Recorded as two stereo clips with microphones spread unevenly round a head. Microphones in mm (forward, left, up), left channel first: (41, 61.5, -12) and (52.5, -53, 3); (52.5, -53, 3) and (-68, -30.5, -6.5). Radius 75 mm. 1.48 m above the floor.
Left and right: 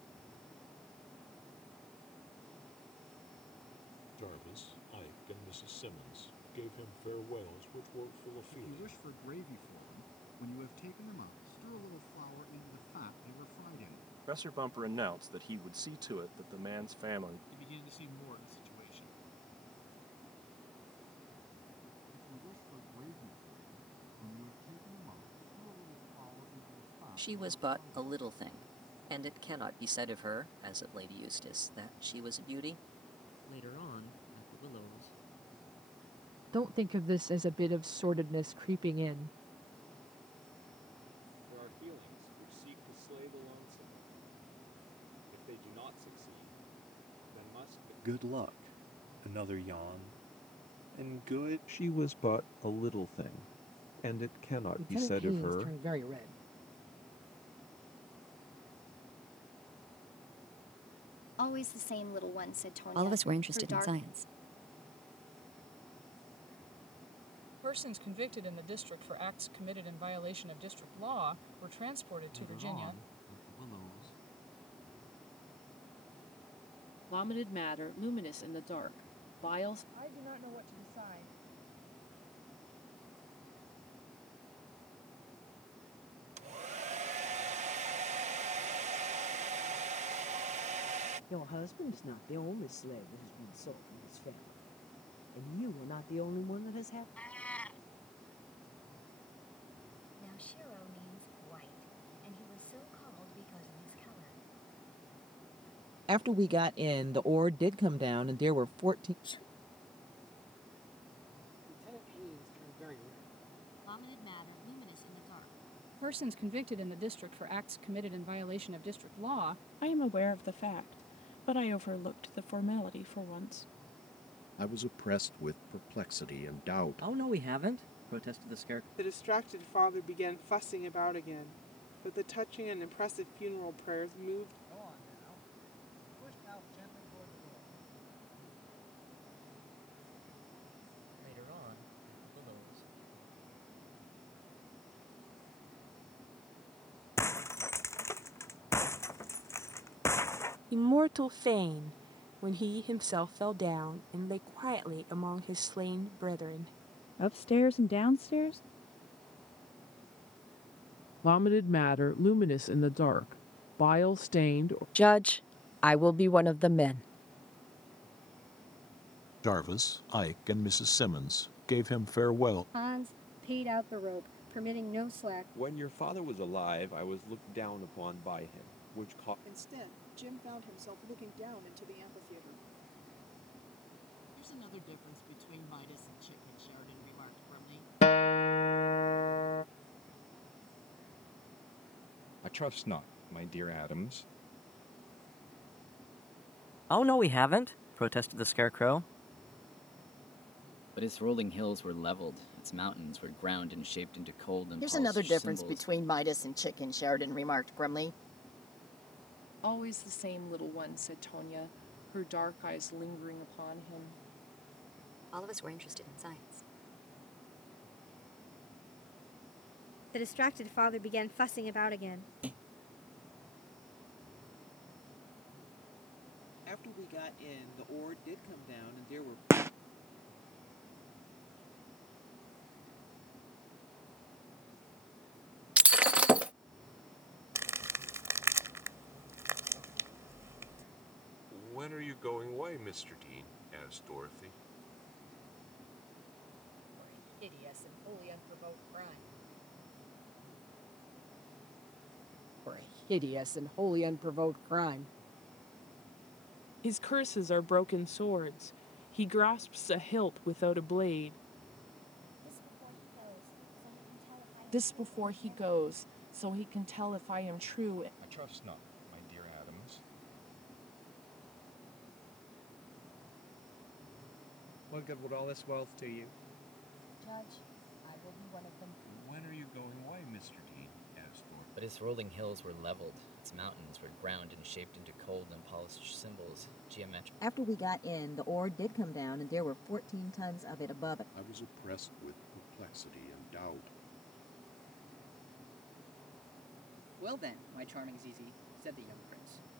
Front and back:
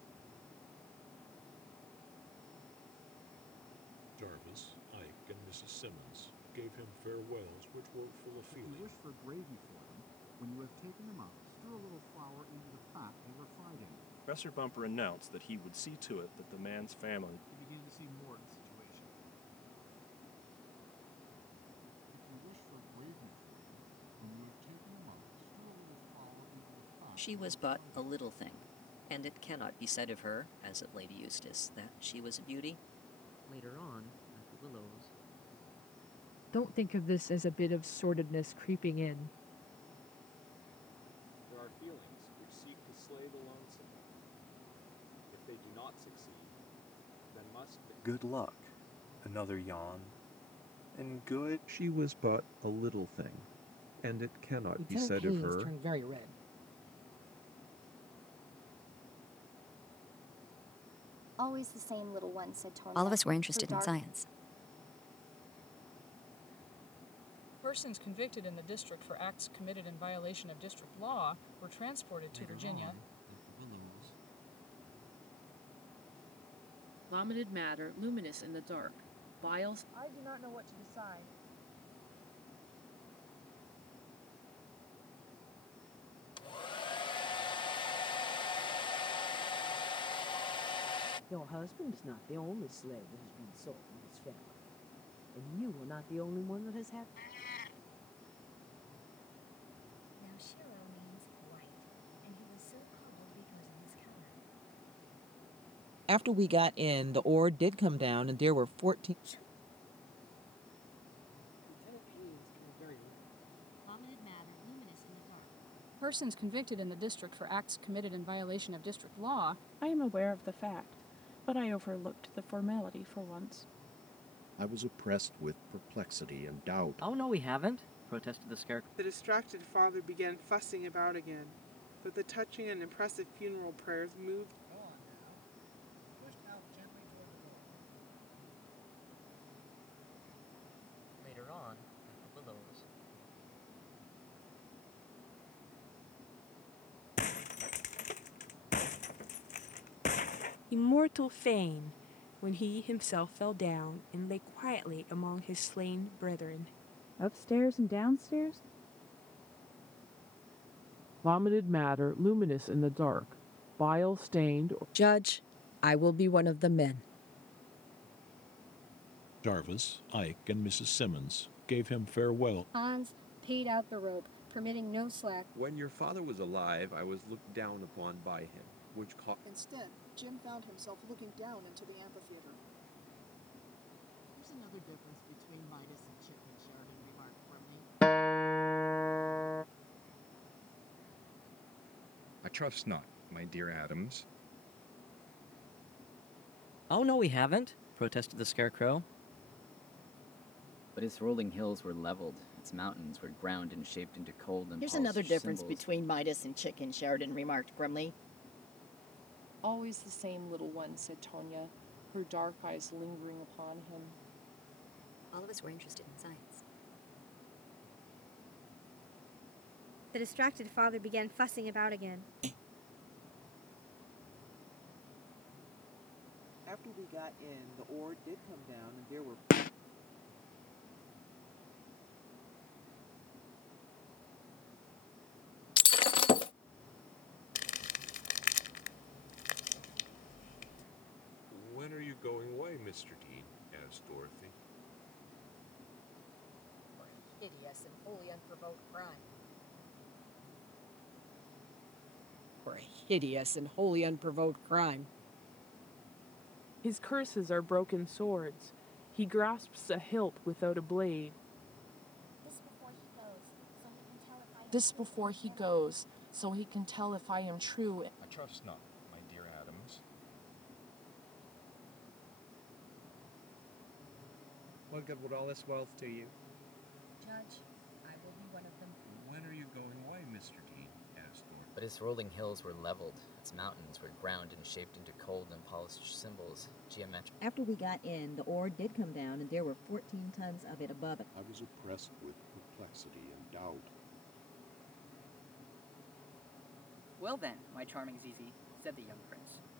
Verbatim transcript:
Jarvis, Ike, and Missus Simmons gave him farewells which were full of feeling. If you wish for gravy for them, when you have taken them up, stir a little flour into the fat they were fried in. Professor Bumper announced that he would see to it that the man's family... He began to see more of the situation. If you wish for gravy for them, when you have taken them up, stir a little flour into the fat... She was but a little thing, and it cannot be said of her, as of Lady Eustace, that she was a beauty. Later on, at the Willows... Don't think of this as a bit of sordidness creeping in. There are feelings which seek to slay the lonesome. If they do not succeed, then must they... Good luck. Another yawn. And good... She was but a little thing, and it cannot Lieutenant be said Haynes of her... turned very red. Always the same little one, said Tormund. All of us were interested in science. Persons convicted in the district for acts committed in violation of district law were transported to Virginia. Vomited matter, luminous in the dark. Vials. I do not know what to decide. Your husband is not the only slave that has been sold from his family. And you are not the only one that has had... Now Shiro means white, and he was so called because of his color. After we got in, the ore did come down, and there were fourteen... Lieutenant Haynes turned very red. Vomited matter, luminous in the dark. Persons convicted in the district for acts committed in violation of district law... I am aware of the fact, but I overlooked the formality for once. I was oppressed with perplexity and doubt. Oh, no, we haven't, protested the Scarecrow. The distracted father began fussing about again, but the touching and impressive funeral prayers moved. Go on now. Push out gently toward the door. Later on, at the Willows. Immortal fame, when he himself fell down and lay quietly among his slain brethren. Upstairs and downstairs? Vomited matter, luminous in the dark, bile stained. Or Judge, I will be one of the men. Jarvis, Ike, and Missus Simmons gave him farewell. Hans paid out the rope, permitting no slack. When your father was alive, I was looked down upon by him, which caught... Instead, Jim found himself looking down into the amphitheater. There's another difference between Midas and Chipman, Sheridan remarked firmly. I trust not, my dear Adams. Oh, no, we haven't, protested the Scarecrow. But its rolling hills were leveled, its mountains were ground and shaped into cold and There's another difference symbols. between Midas and Chicken, Sheridan remarked grimly. Always the same little one, said Tonya, her dark eyes lingering upon him. All of us were interested in science. The distracted father began fussing about again. After we got in, the ore did come down, and there were... When are you going away, Mister Dean? asked Dorothy. For a hideous and wholly unprovoked crime. For a hideous and wholly unprovoked crime. His curses are broken swords. He grasps a hilt without a blade. This before he goes, so he can tell if I am true. I trust not. What good would all this wealth to you? Judge, I will be one of them. When are you going away, Mister Dean? asked Dorothy. But its rolling hills were leveled, its mountains were ground and shaped into cold and polished symbols, geometric. After we got in, the ore did come down, and there were fourteen tons of it above it. I was oppressed with perplexity and doubt. Well then, my charming Zizi, said the young prince,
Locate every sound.
4.2 s a man speaking: 150° left
8.5 s a man speaking: 95° left
14.3 s a man speaking: 30° right
17.5 s a man speaking: 60° left
22.1 s a man speaking: 155° right
27.2 s a man speaking: 35° right
33.5 s a man speaking: 75° left
36.5 s a woman speaking: 30° right
41.5 s a man speaking: 65° right
48.0 s a man speaking: 80° right
51.7 s a man speaking: 145° left
54.8 s a man speaking: 145° right
61.4 s a woman speaking: 100° left
63.0 s a woman speaking: 95° right
67.6 s a woman speaking: 50° right
72.3 s a man speaking: 160° left
77.1 s a woman speaking: 145° left
79.9 s a woman speaking: 130° right
86.4 s a hair dryer: 60° right
91.3 s a woman speaking: 75° left
97.2 s a cat meowing: 15° left
100.2 s a woman speaking: 15° left
106.1 s a woman speaking: 145° right
109.2 s a sneeze: 50° left
111.7 s a man speaking: straight ahead
113.8 s a woman speaking: 50° left
116.0 s a woman speaking: 135° right
119.8 s a woman speaking: 75° left
124.6 s a man speaking: 125° left
127.0 s a man speaking: 110° right
129.0 s a woman speaking: 145° left
134.7 s a man speaking: 175° right
141.2 s a man speaking: 90° right
147.2 s breaking glass: 30° left
150.7 s a woman speaking: 30° right
157.2 s a woman speaking: 65° left
161.2 s a woman speaking: 90° left
164.9 s a woman speaking: 15° left
169.4 s a man speaking: 35° left
172.7 s a woman speaking: 140° right
175.6 s a man speaking: 150° left
179.4 s a woman speaking: 135° right
184.4 s a woman speaking: 55° left
188.0 s a guitar: 70° left
192.4 s a man speaking: 150° left
196.9 s a man speaking: 20° left
201.0 s a man speaking: 60° left
204.8 s a woman speaking: 35° left
209.6 s a woman speaking: 115° left
215.3 s a woman speaking: straight ahead
220.1 s a woman speaking: 135° left
222.4 s a thud: 165° right
226.7 s a woman speaking: 95° left
229.5 s a gunshot: 15° right
235.8 s breaking glass: 20° right
237.6 s crumpling: 20° right
241.5 s a man speaking: straight ahead
247.0 s a woman speaking: 70° right
252.7 s a woman speaking: 150° right
256.8 s a woman speaking: 70° left
262.4 s a woman speaking: 140° right
264.7 s a woman speaking: 140° right
268.2 s a man speaking: 55° right
274.9 s a man speaking: 130° left
277.2 s a woman speaking: 160° left
279.1 s a man speaking: 140° left
281.8 s a man speaking: 65° right
287.4 s a woman speaking: 35° left
291.3 s a man speaking: 115° left
297.2 s a man speaking: 115° right